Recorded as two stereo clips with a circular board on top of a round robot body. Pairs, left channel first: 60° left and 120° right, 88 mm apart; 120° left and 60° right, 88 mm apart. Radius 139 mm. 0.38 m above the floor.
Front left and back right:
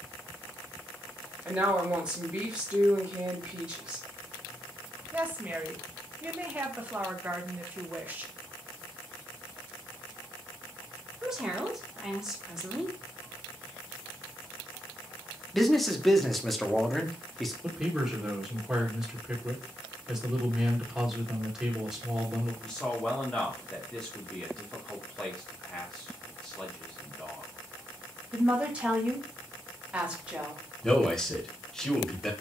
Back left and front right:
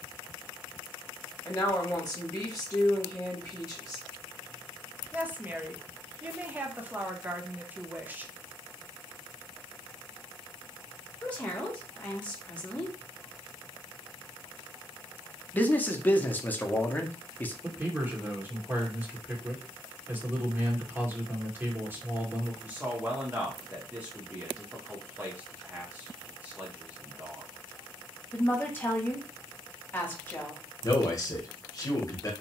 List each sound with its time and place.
1.4 s a woman speaking: 175° left, 1.2 m
5.1 s a woman speaking: 90° right, 0.9 m
11.2 s a woman speaking: 165° left, 1.1 m
15.5 s a man speaking: 145° left, 0.8 m
17.6 s a man speaking: 45° right, 1.5 m
22.6 s a man speaking: 10° right, 1.1 m
28.3 s a woman speaking: 170° left, 1.2 m
30.8 s a man speaking: 140° left, 1.1 m